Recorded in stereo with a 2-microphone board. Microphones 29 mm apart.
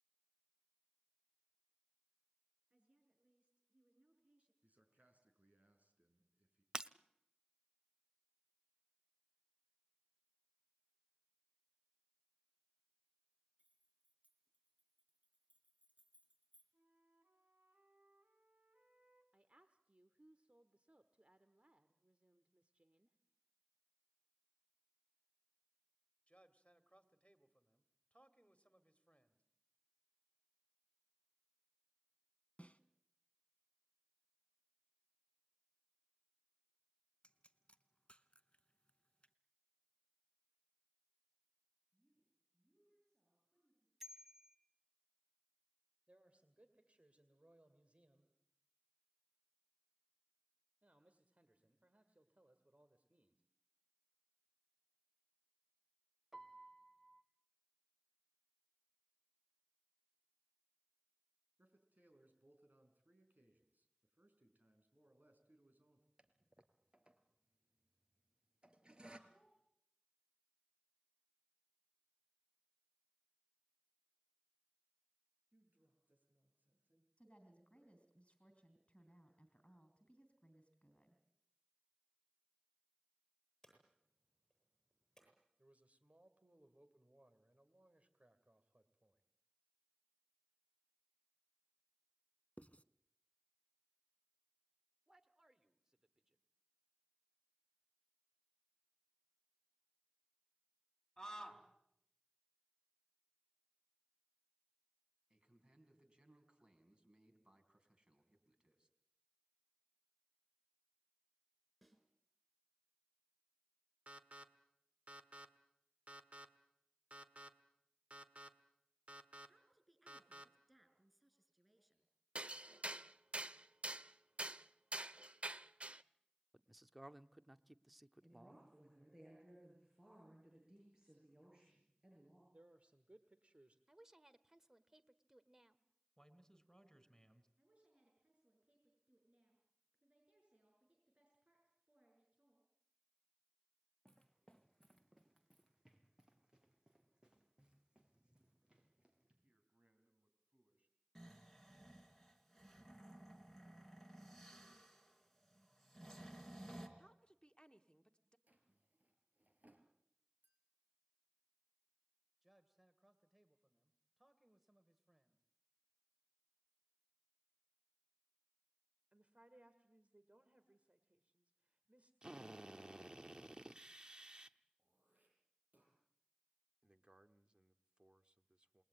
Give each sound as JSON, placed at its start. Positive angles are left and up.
{"t": 2.7, "sound": "a woman speaking", "side_deg": -50, "distance_m": 7.0}
{"t": 4.6, "sound": "a man speaking", "side_deg": -55, "distance_m": 5.0}
{"t": 6.7, "sound": "breaking glass", "side_deg": -25, "distance_m": 0.6}
{"t": 13.6, "sound": "keys jangling", "side_deg": -55, "distance_m": 4.5}
{"t": 16.7, "sound": "a flute", "side_deg": -75, "distance_m": 3.0}
{"t": 19.3, "sound": "a woman speaking", "side_deg": -45, "distance_m": 1.2}
{"t": 26.3, "sound": "a man speaking", "side_deg": 50, "distance_m": 1.9}
{"t": 32.6, "sound": "a snare drum", "side_deg": 55, "distance_m": 0.9}
{"t": 37.2, "sound": "a pop", "side_deg": 40, "distance_m": 0.9}
{"t": 41.9, "sound": "a woman speaking", "side_deg": 20, "distance_m": 9.0}
{"t": 44.0, "sound": "a bicycle bell", "side_deg": -5, "distance_m": 2.5}
{"t": 46.1, "sound": "a man speaking", "side_deg": -50, "distance_m": 2.5}
{"t": 50.8, "sound": "a man speaking", "side_deg": -55, "distance_m": 1.8}
{"t": 56.3, "sound": "a piano", "side_deg": -10, "distance_m": 1.5}
{"t": 61.6, "sound": "a man speaking", "side_deg": -75, "distance_m": 4.5}
{"t": 66.2, "sound": "a toilet flushing", "side_deg": -25, "distance_m": 2.0}
{"t": 69.3, "sound": "a child speaking", "side_deg": 0, "distance_m": 7.0}
{"t": 75.5, "sound": "a woman speaking", "side_deg": -80, "distance_m": 10.0}
{"t": 77.2, "sound": "a woman speaking", "side_deg": 40, "distance_m": 3.5}
{"t": 83.6, "sound": "hammering", "side_deg": 20, "distance_m": 9.0}
{"t": 85.6, "sound": "a man speaking", "side_deg": -50, "distance_m": 2.5}
{"t": 92.6, "sound": "writing", "side_deg": 55, "distance_m": 0.6}
{"t": 95.1, "sound": "a man speaking", "side_deg": -25, "distance_m": 1.8}
{"t": 101.2, "sound": "a scream", "side_deg": 15, "distance_m": 4.5}
{"t": 105.3, "sound": "a man speaking", "side_deg": -35, "distance_m": 4.0}
{"t": 111.8, "sound": "a snare drum", "side_deg": -5, "distance_m": 4.5}
{"t": 114.1, "sound": "an alarm", "side_deg": -50, "distance_m": 1.5}
{"t": 119.5, "sound": "a woman speaking", "side_deg": -5, "distance_m": 6.0}
{"t": 122.3, "sound": "hammering", "side_deg": -40, "distance_m": 0.5}
{"t": 126.5, "sound": "a man speaking", "side_deg": 0, "distance_m": 0.8}
{"t": 128.2, "sound": "a woman speaking", "side_deg": -20, "distance_m": 8.5}
{"t": 132.5, "sound": "a man speaking", "side_deg": -50, "distance_m": 1.3}
{"t": 133.9, "sound": "a woman speaking", "side_deg": -15, "distance_m": 1.4}
{"t": 136.2, "sound": "a man speaking", "side_deg": 15, "distance_m": 2.5}
{"t": 137.6, "sound": "a woman speaking", "side_deg": -40, "distance_m": 6.5}
{"t": 144.1, "sound": "footsteps", "side_deg": 25, "distance_m": 3.0}
{"t": 149.4, "sound": "a man speaking", "side_deg": -60, "distance_m": 3.5}
{"t": 151.2, "sound": "snoring", "side_deg": 10, "distance_m": 3.5}
{"t": 157.0, "sound": "a woman speaking", "side_deg": 30, "distance_m": 1.2}
{"t": 158.5, "sound": "a drawer", "side_deg": -60, "distance_m": 3.5}
{"t": 160.4, "sound": "a clink", "side_deg": -80, "distance_m": 3.5}
{"t": 162.4, "sound": "a man speaking", "side_deg": -10, "distance_m": 1.6}
{"t": 169.1, "sound": "a woman speaking", "side_deg": -55, "distance_m": 1.7}
{"t": 172.2, "sound": "a drill", "side_deg": -30, "distance_m": 0.9}
{"t": 174.8, "sound": "throat clearing", "side_deg": -55, "distance_m": 9.5}
{"t": 176.8, "sound": "a man speaking", "side_deg": -35, "distance_m": 1.3}